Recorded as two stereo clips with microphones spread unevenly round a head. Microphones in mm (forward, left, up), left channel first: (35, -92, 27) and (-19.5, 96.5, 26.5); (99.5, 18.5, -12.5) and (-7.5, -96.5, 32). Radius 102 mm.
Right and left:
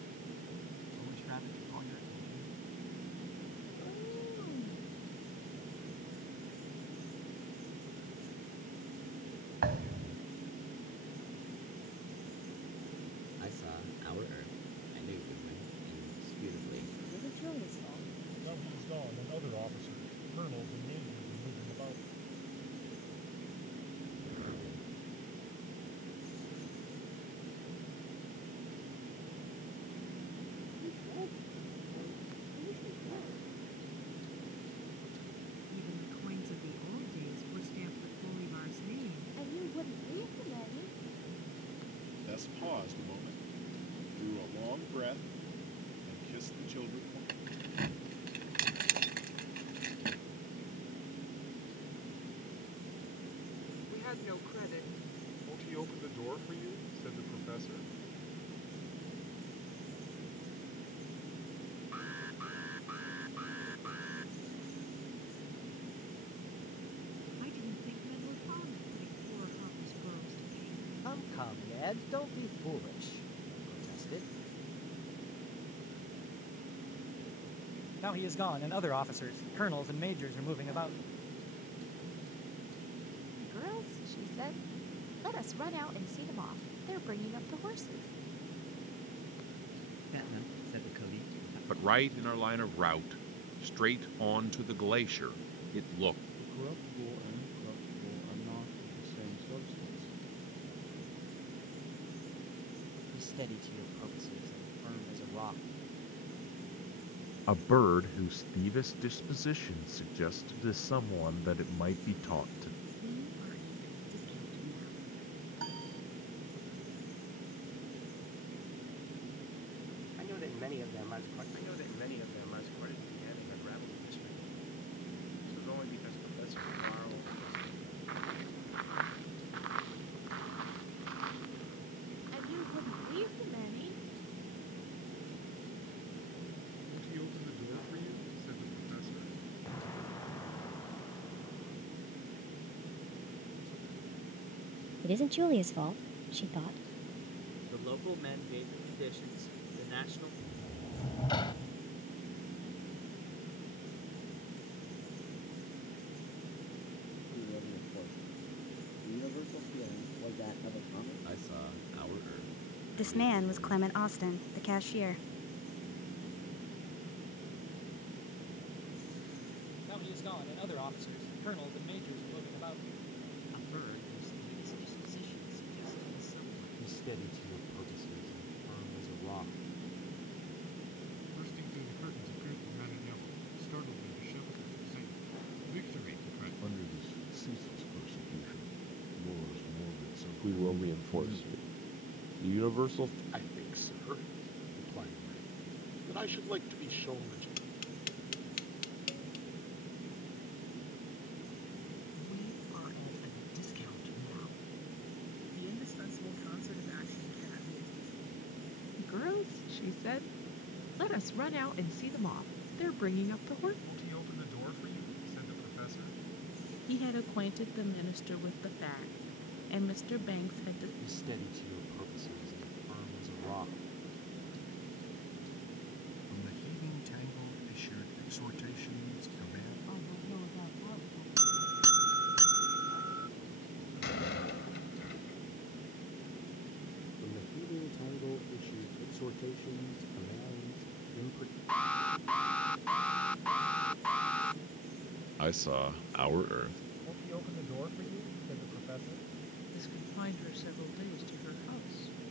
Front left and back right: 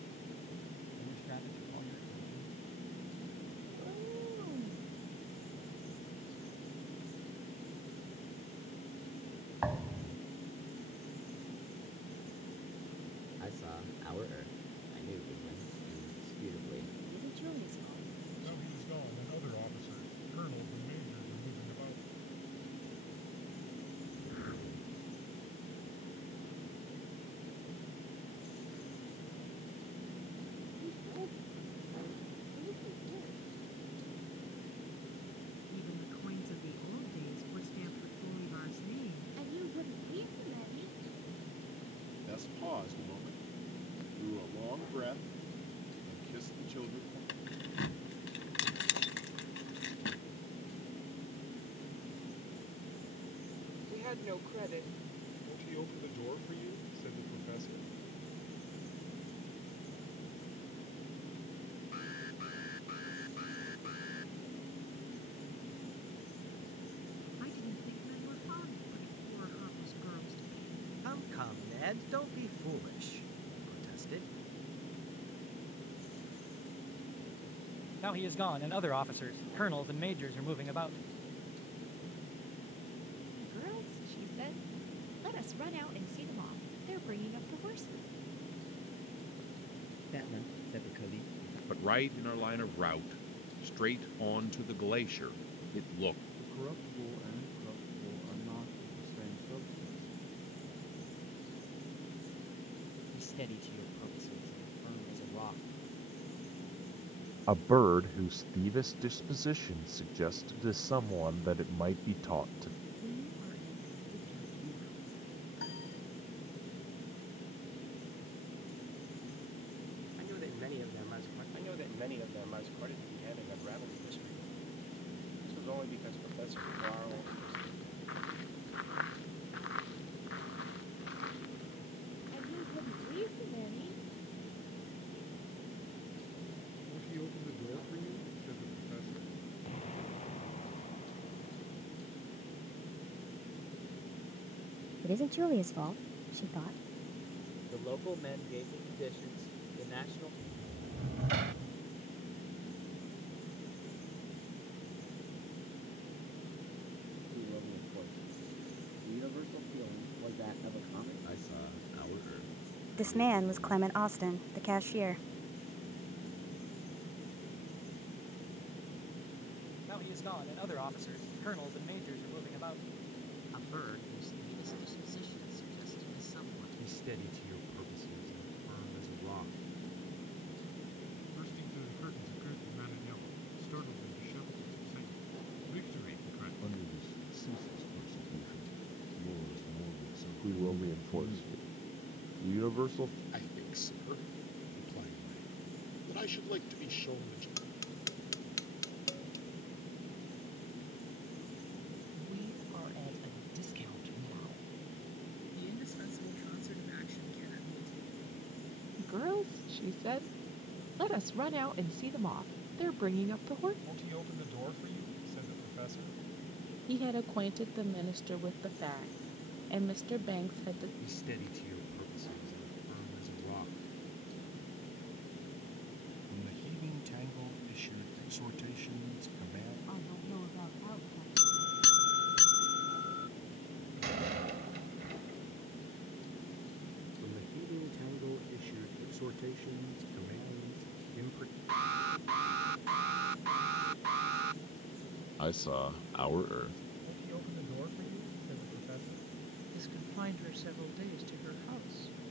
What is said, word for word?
How much fat is on yours? I saw our Earth. I knew it would win indisputably. Where did Jonas go? Now he's gone, and other officers, colonels and majors are moving about. Even the coins of the old days were stamped with Bolivar's name. And you wouldn't need the money. Tess paused a moment, drew a long breath, and kissed the children. We had no credit. Won't he open the door for you? Said the professor. I didn't think men were fond of putting poor harmless girls to pain. Come, come, Ned, don't be foolish, I protested. Now he is gone, and other officers, colonels and majors are moving about. Girls, she said, let us run out and see them off. They're bringing up the horses. Better, said the Caliph. But right in our line of route, straight on to the glacier, it looked. The corruptible and incorruptible are not of the same substance. Be steady to your purposes and firm as a rock. A bird whose thievish disposition suggested to someone that it might be taught to. We are a distant youth. I know that many of them as I know that many of them as credited in having unraveled the mystery. This was only because Professor Navarro insisted. And you wouldn't leave the money. Won't he open the door for you? Said the professor. It isn't Julia's fault, she thought. The local men gave the conditions. The national... Two level of forces. The universal feeling was that of a common... I saw our Earth. This man was Clement Austin, the cashier. Now he is gone, and other officers, colonels and majors are moving about. A bird whose thievish disposition suggested to someone. Be steady to your purposes and firm as a rock. Bursting through the curtains appeared the man in yellow, startled and disheveled with excitement. Victory, he cried. Under this ceaseless persecution, Laura's morbid so we will reinforce it. The universal... I think, sir, replied Mother, that I should like to be shown the... We are at a discount now. The indispensable concert of action can't wait. Girls, she said, let us run out and see them off. They're bringing up the horse. Won't he open the door for you? Said the professor. He had acquainted the minister with the fact, and Mister Banks had to be steady to your purposes and firm as a rock. From the heaving tangle issued exhortations, command. I don't know about outside. From the heaving tangle issued exhortations, commands, impre... I saw our Earth. Won't he open the door for you? Said the professor. He's confined her several days to her house.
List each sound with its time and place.
1.0 s a man speaking: 100° left
3.7 s a cat meowing: 115° right
9.6 s a thud: 150° left
13.4 s a man speaking: 150° left
17.1 s a woman speaking: 150° right
18.4 s a man speaking: 50° left
24.1 s a whoosh: 50° left
30.8 s a woman speaking: 165° left
35.7 s a woman speaking: 65° left
39.4 s a woman speaking: 150° right
42.3 s a man speaking: 160° left
47.3 s keys jangling: 60° left
53.9 s a woman speaking: 90° right
55.5 s a man speaking: 15° left
61.9 s an alarm: 25° left
67.4 s a woman speaking: 50° left
71.0 s a man speaking: 145° right
78.0 s a man speaking: 5° right
83.4 s a woman speaking: 175° left
90.1 s a man speaking: 100° left
91.7 s a man speaking: 75° left
96.4 s a man speaking: 145° left
103.1 s a man speaking: 45° left
107.5 s a man speaking: 60° right
112.9 s a woman speaking: 150° left
115.6 s a piano: 80° left
120.2 s a man speaking: 175° right
121.5 s a man speaking: 75° right
126.6 s footsteps: 65° left; by 133.3 s 90° left
132.3 s a woman speaking: 100° left
136.9 s a man speaking: 130° left
139.6 s an explosion: straight ahead
145.0 s a woman speaking: 140° left
147.7 s a man speaking: 130° left
150.4 s a sliding door: 140° right
157.3 s a man speaking: 120° right
161.2 s a man speaking: 75° left
163.0 s a woman speaking: 50° right
169.9 s a man speaking: 15° right
173.5 s a man speaking: 20° right
176.8 s a man speaking: 140° right
181.3 s a man speaking: 65° left
186.6 s a man speaking: 20° left
190.4 s a man speaking: 155° left
193.3 s a man speaking: 25° left
197.6 s tapping: 25° right
202.2 s a woman speaking: 90° right
205.5 s a man speaking: 30° left
209.0 s a woman speaking: 65° right
213.8 s a man speaking: 85° right
216.9 s a woman speaking: 65° right
221.0 s a man speaking: 40° left
226.3 s a man speaking: 90° right
229.9 s a woman speaking: 15° right
231.4 s a buzzer: 30° left
234.0 s a door slam: 115° right
237.2 s a man speaking: 140° right
241.7 s an alarm: 155° right
245.4 s a man speaking: 75° left
247.1 s a man speaking: 175° right
249.7 s a woman speaking: 110° right